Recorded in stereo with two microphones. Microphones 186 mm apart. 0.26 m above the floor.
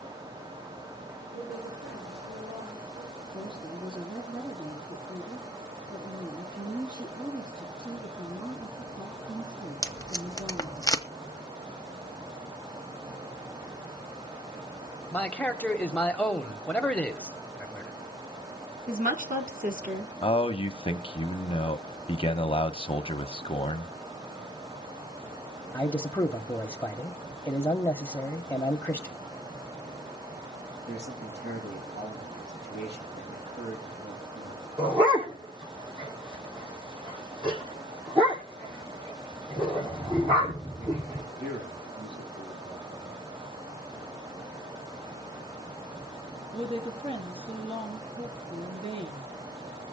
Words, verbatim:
Thursday was a red letter day for Phoebe, but Lena knew she always took tea with her mom and her Boston tea from McDonald's. My character is my own, whatever it is. His much-loved sister. Oh, you think you know, began the loud soldier with scorn. I disapprove of boys fighting. It is unnecessary and unchristian. There is something terribly appalling in the creation that occurred Were they the friends so long hoped for in vain?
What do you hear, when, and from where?
1.3 s a woman speaking: 75° right (ahead or behind), 9 m
3.3 s a woman speaking: 25° right (ahead or behind), 3 m
9.8 s tape being pulled: 20° left (ahead or behind), 0.9 m
15.1 s a man speaking: 5° left (ahead or behind), 1.4 m
18.9 s a woman speaking: 50° right (ahead or behind), 2 m
20.2 s a man speaking: 30° left (ahead or behind), 1.0 m
25.7 s a man speaking: 15° left (ahead or behind), 1.1 m
30.9 s a man speaking: 85° right, 7 m
34.8 s a dog barking: 30° right (ahead or behind), 4 m
41.4 s a man speaking: 80° right, 6.5 m
46.5 s a woman speaking: 35° right (ahead or behind), 4 m